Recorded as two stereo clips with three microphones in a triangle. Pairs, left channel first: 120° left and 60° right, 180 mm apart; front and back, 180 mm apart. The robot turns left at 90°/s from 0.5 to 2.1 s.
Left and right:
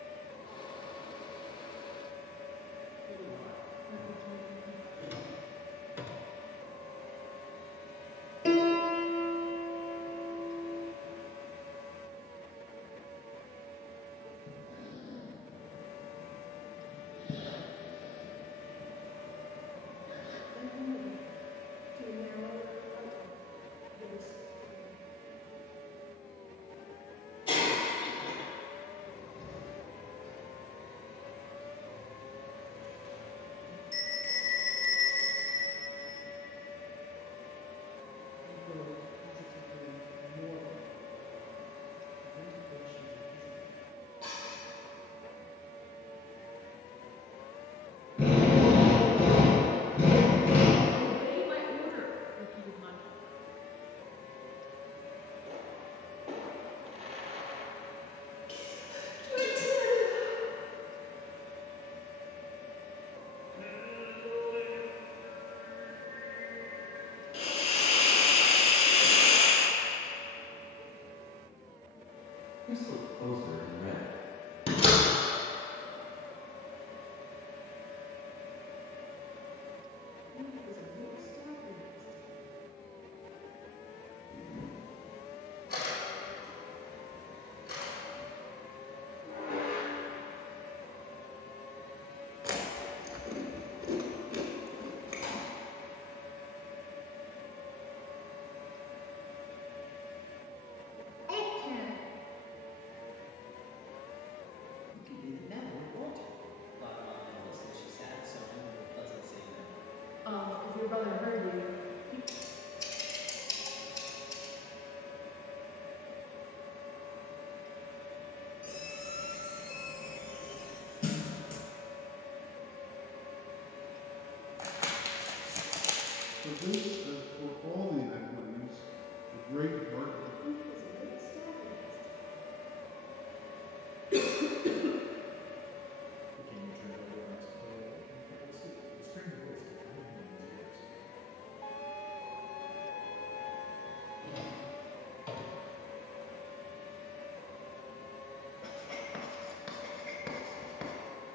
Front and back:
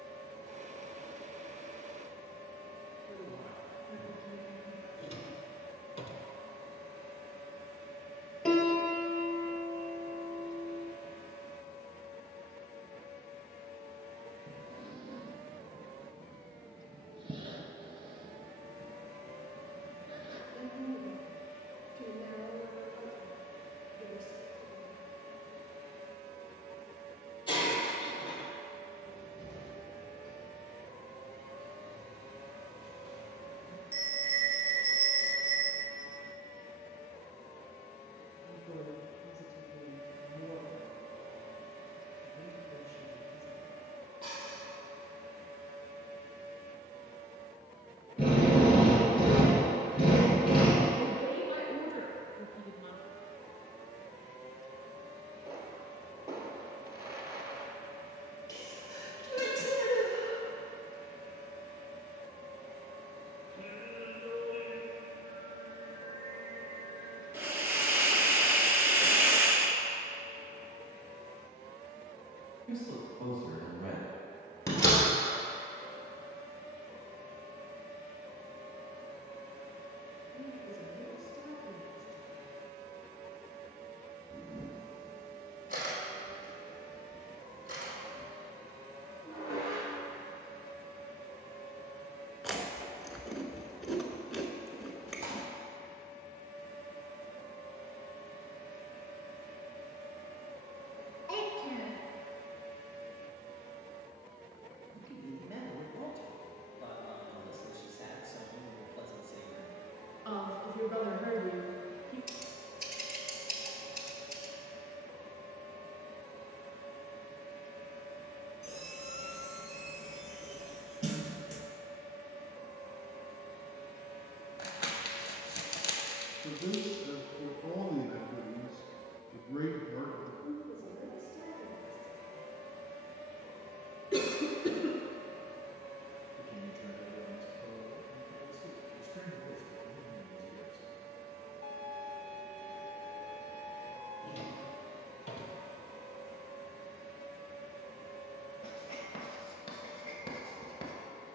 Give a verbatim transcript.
Just look closer and red. Aiken! You could be the man with Walter. But obviously she's sad, so no real pleasant savor. Um, if your brother heard you, he... So this, as for all the inequities, the great heart of the... He was a little startled. The candy turned over on its pillow and fell asleep with a strange voice ringing in his ears.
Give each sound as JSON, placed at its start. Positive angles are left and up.
{"t": 3.1, "sound": "a woman speaking", "azimuth_deg": -55, "distance_m": 1.5}
{"t": 5.0, "sound": "a drawer", "azimuth_deg": 10, "distance_m": 0.6}
{"t": 8.4, "sound": "a piano", "azimuth_deg": 85, "distance_m": 0.9}
{"t": 14.5, "sound": "breathing", "azimuth_deg": 135, "distance_m": 0.7}
{"t": 20.5, "sound": "a woman speaking", "azimuth_deg": 170, "distance_m": 1.6}
{"t": 27.5, "sound": "breaking glass", "azimuth_deg": 60, "distance_m": 1.0}
{"t": 29.1, "sound": "a cupboard door", "azimuth_deg": 65, "distance_m": 2.0}
{"t": 33.9, "sound": "a bell", "azimuth_deg": 105, "distance_m": 2.0}
{"t": 38.4, "sound": "a woman speaking", "azimuth_deg": 65, "distance_m": 1.5}
{"t": 44.2, "sound": "dishes clattering", "azimuth_deg": 40, "distance_m": 2.5}
{"t": 48.2, "sound": "a drill", "azimuth_deg": 40, "distance_m": 2.0}
{"t": 51.0, "sound": "a woman speaking", "azimuth_deg": 10, "distance_m": 1.3}
{"t": 55.5, "sound": "a pop", "azimuth_deg": -105, "distance_m": 0.8}
{"t": 58.5, "sound": "a sneeze", "azimuth_deg": 65, "distance_m": 2.0}
{"t": 63.5, "sound": "singing", "azimuth_deg": 175, "distance_m": 1.2}
{"t": 67.3, "sound": "a hiss", "azimuth_deg": 115, "distance_m": 0.6}
{"t": 72.7, "sound": "a man speaking", "azimuth_deg": 155, "distance_m": 2.5}
{"t": 74.7, "sound": "a door slam", "azimuth_deg": 70, "distance_m": 1.7}
{"t": 80.3, "sound": "a woman speaking", "azimuth_deg": -90, "distance_m": 1.2}
{"t": 84.3, "sound": "a camera shutter", "azimuth_deg": 145, "distance_m": 2.0}
{"t": 89.3, "sound": "dishes clattering", "azimuth_deg": 115, "distance_m": 1.4}
{"t": 92.4, "sound": "chewing", "azimuth_deg": -90, "distance_m": 0.7}
{"t": 95.1, "sound": "tearing paper", "azimuth_deg": 105, "distance_m": 1.5}
{"t": 101.3, "sound": "a child speaking", "azimuth_deg": -10, "distance_m": 0.8}
{"t": 104.9, "sound": "a man speaking", "azimuth_deg": 110, "distance_m": 1.7}
{"t": 110.2, "sound": "a woman speaking", "azimuth_deg": 150, "distance_m": 1.1}
{"t": 112.3, "sound": "scissors", "azimuth_deg": -170, "distance_m": 1.0}
{"t": 118.6, "sound": "a squeak", "azimuth_deg": 140, "distance_m": 0.6}
{"t": 124.6, "sound": "crumpling", "azimuth_deg": 15, "distance_m": 0.7}
{"t": 126.4, "sound": "a man speaking", "azimuth_deg": -30, "distance_m": 1.2}
{"t": 130.4, "sound": "a woman speaking", "azimuth_deg": 80, "distance_m": 2.0}
{"t": 134.1, "sound": "a cough", "azimuth_deg": -75, "distance_m": 1.1}
{"t": 136.4, "sound": "a man speaking", "azimuth_deg": 45, "distance_m": 1.9}
{"t": 141.6, "sound": "a violin", "azimuth_deg": 175, "distance_m": 1.2}
{"t": 144.2, "sound": "a drawer", "azimuth_deg": 40, "distance_m": 1.2}
{"t": 148.6, "sound": "writing", "azimuth_deg": 35, "distance_m": 1.1}